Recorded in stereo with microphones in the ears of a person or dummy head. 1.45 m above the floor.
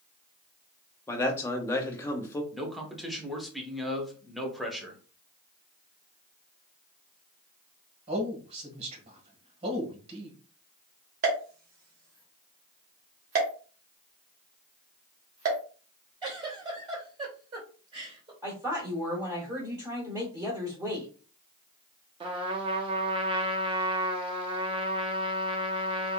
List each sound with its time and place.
1.1 s a man speaking: 15° left (ahead or behind), 0.9 m
2.5 s a man speaking: centre (ahead or behind), 0.8 m
8.1 s a man speaking: 35° right (ahead or behind), 1.6 m
11.2 s a pop: 50° right (ahead or behind), 1.2 m
16.2 s a giggle: 25° right (ahead or behind), 2.5 m
18.4 s a woman speaking: 15° right (ahead or behind), 1.0 m
22.2 s a trumpet: 30° right (ahead or behind), 0.8 m